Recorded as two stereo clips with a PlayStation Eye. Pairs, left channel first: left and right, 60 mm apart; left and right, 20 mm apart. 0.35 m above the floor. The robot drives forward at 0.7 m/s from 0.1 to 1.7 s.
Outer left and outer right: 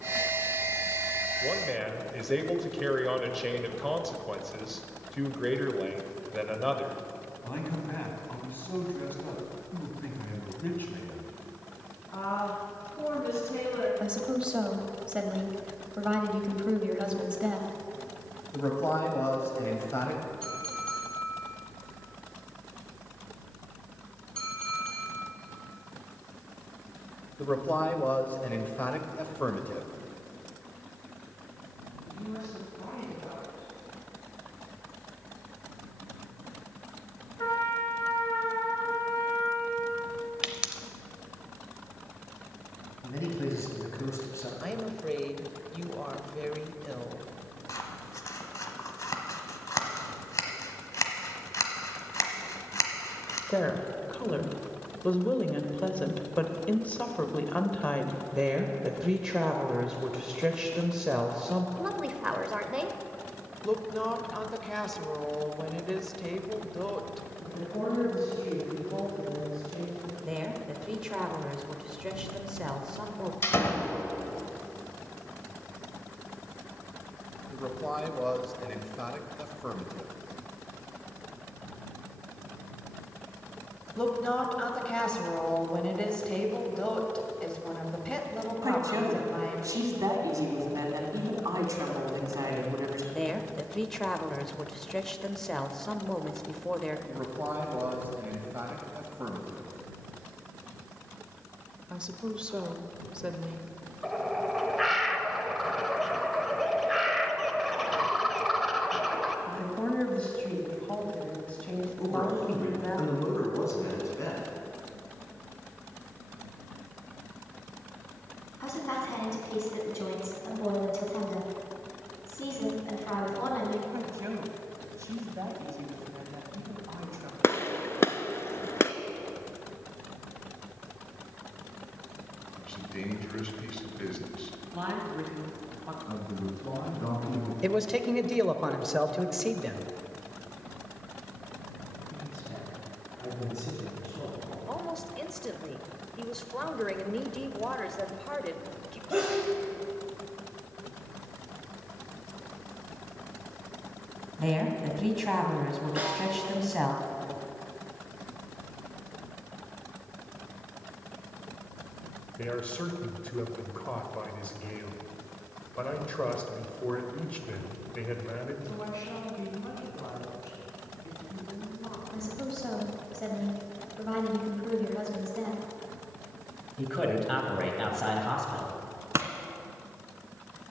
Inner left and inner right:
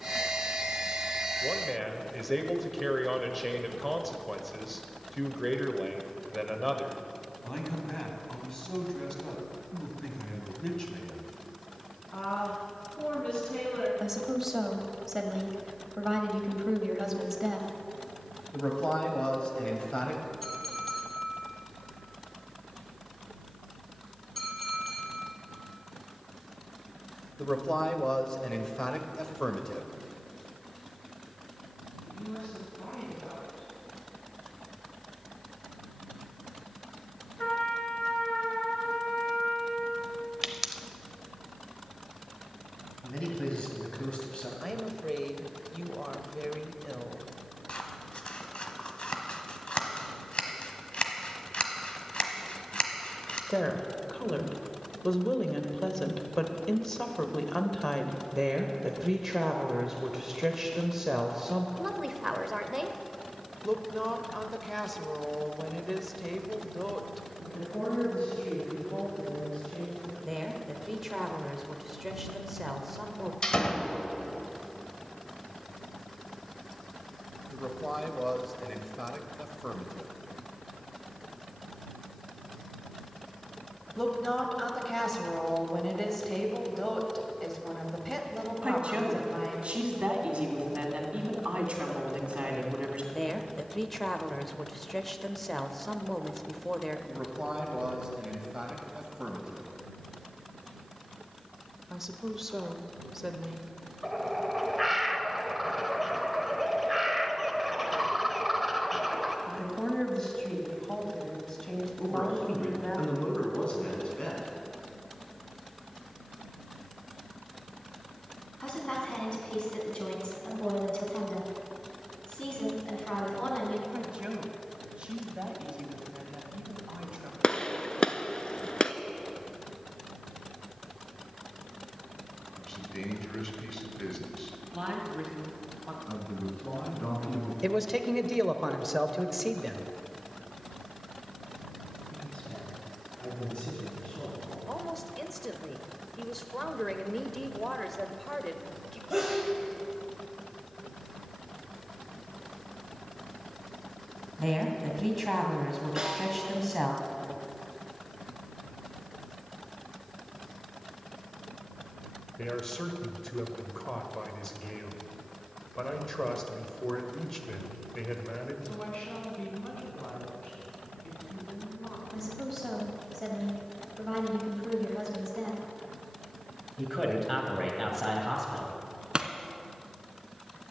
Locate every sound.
1.4 s a man speaking: 5° right (ahead or behind), 1.1 m; by 7.0 s centre (ahead or behind), 1.2 m
7.4 s a man speaking: 30° left (ahead or behind), 2.5 m
12.1 s a woman speaking: 50° left (ahead or behind), 4.5 m
14.0 s a woman speaking: 15° right (ahead or behind), 1.8 m
18.5 s a man speaking: 50° left (ahead or behind), 2 m
20.4 s a clink: 10° left (ahead or behind), 6 m
27.4 s a man speaking: 30° left (ahead or behind), 1.1 m
32.1 s a woman speaking: 70° left (ahead or behind), 4 m
37.4 s a trumpet: 75° left (ahead or behind), 3 m
40.4 s a pop: 15° right (ahead or behind), 0.8 m
43.0 s a man speaking: 55° left (ahead or behind), 1.9 m
44.6 s a woman speaking: 5° left (ahead or behind), 1.1 m
47.7 s scissors: 60° left (ahead or behind), 1.2 m
53.5 s a woman speaking: 25° left (ahead or behind), 1.2 m
58.3 s a woman speaking: 10° right (ahead or behind), 1.0 m
61.8 s a woman speaking: 15° right (ahead or behind), 1.0 m
63.6 s a woman speaking: centre (ahead or behind), 1.0 m
67.4 s a woman speaking: 70° left (ahead or behind), 6 m
70.2 s a woman speaking: 10° right (ahead or behind), 1.3 m
73.4 s a door slam: 45° left (ahead or behind), 1.4 m
77.5 s a man speaking: centre (ahead or behind), 1.1 m
84.0 s a woman speaking: 15° left (ahead or behind), 2 m
88.6 s a woman speaking: 65° right (ahead or behind), 2.5 m
93.1 s a woman speaking: 10° left (ahead or behind), 0.9 m
97.1 s a man speaking: 35° right (ahead or behind), 2.5 m
101.9 s a woman speaking: 15° right (ahead or behind), 0.9 m
104.0 s a bird: centre (ahead or behind), 1.0 m
109.5 s a woman speaking: 25° left (ahead or behind), 2.5 m
112.0 s a man speaking: 60° left (ahead or behind), 3.5 m
118.6 s a woman speaking: 50° left (ahead or behind), 3.5 m
123.9 s a woman speaking: 55° right (ahead or behind), 2.5 m
127.4 s a gunshot: 45° left (ahead or behind), 0.7 m
132.6 s a man speaking: 15° left (ahead or behind), 1.7 m
134.7 s a woman speaking: 20° right (ahead or behind), 2.5 m
136.1 s a man speaking: 75° left (ahead or behind), 3 m
137.6 s a man speaking: 5° right (ahead or behind), 0.9 m
142.1 s a man speaking: 55° left (ahead or behind), 4.5 m
144.7 s a woman speaking: 10° left (ahead or behind), 1.0 m
149.1 s a sneeze: 15° right (ahead or behind), 2 m
154.4 s a woman speaking: centre (ahead or behind), 2.5 m
156.0 s a snare drum: 30° right (ahead or behind), 1.9 m
162.4 s a man speaking: 20° left (ahead or behind), 1.6 m
168.6 s a woman speaking: 70° left (ahead or behind), 3.5 m
172.1 s a woman speaking: 5° left (ahead or behind), 2 m
176.8 s a man speaking: 5° left (ahead or behind), 2 m
179.1 s a pop: 50° right (ahead or behind), 0.9 m